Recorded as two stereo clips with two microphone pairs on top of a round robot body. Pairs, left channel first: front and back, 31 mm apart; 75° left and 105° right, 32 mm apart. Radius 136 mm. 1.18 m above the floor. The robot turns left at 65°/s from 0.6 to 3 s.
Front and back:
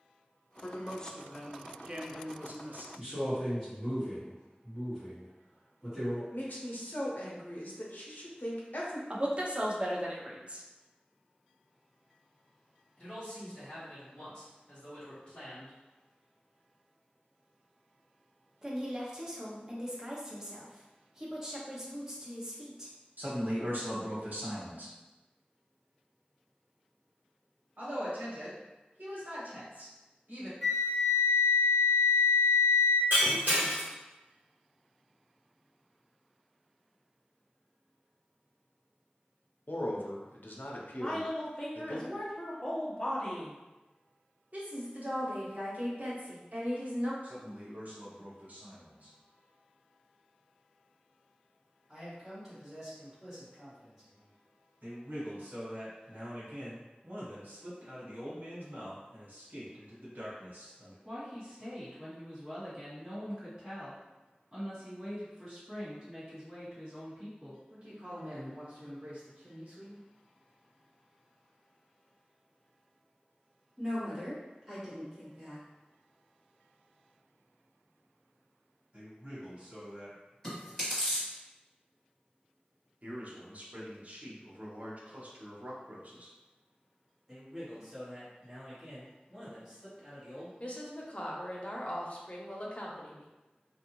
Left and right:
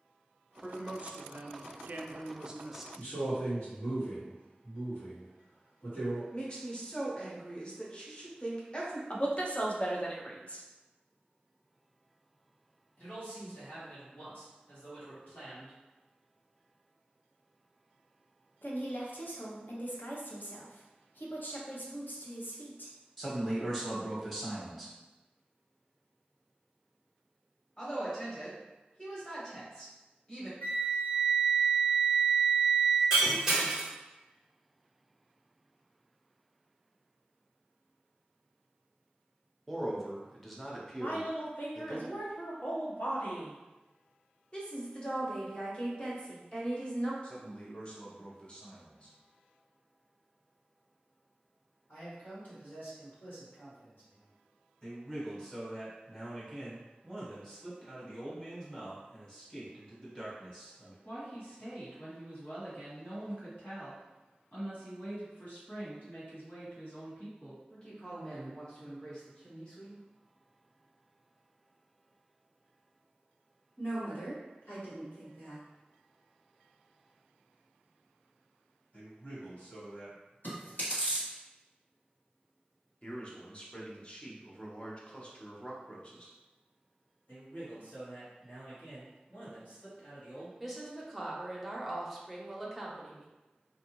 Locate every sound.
0.6 s a man speaking: 40° right, 0.6 m; by 2.9 s 175° left, 0.6 m
3.0 s a man speaking: 80° left, 1.4 m; by 6.2 s 75° left, 1.4 m
6.3 s a woman speaking: 15° left, 0.7 m
9.1 s a woman speaking: 125° left, 0.6 m
13.0 s a man speaking: 60° left, 1.3 m
18.6 s a woman speaking: 100° left, 0.7 m
23.2 s a man speaking: 160° left, 1.3 m
27.8 s a woman speaking: 145° left, 1.2 m
30.6 s a flute: 80° left, 0.8 m
33.1 s breaking glass: straight behind, 1.3 m
39.7 s a man speaking: 10° right, 0.6 m
41.0 s a woman speaking: 55° left, 0.9 m
44.5 s a woman speaking: 140° left, 1.1 m
47.2 s a man speaking: 135° left, 0.6 m
51.9 s a man speaking: 85° left, 1.6 m
54.8 s a man speaking: 145° left, 1.2 m
61.0 s a woman speaking: 95° left, 2.0 m
67.7 s a man speaking: 135° left, 1.2 m
73.8 s a woman speaking: 90° left, 1.5 m
78.9 s a man speaking: 125° left, 1.4 m
80.4 s chewing: 75° left, 1.8 m
83.0 s a man speaking: 135° left, 0.8 m
87.3 s a man speaking: 95° left, 1.2 m
90.6 s a woman speaking: 20° right, 0.8 m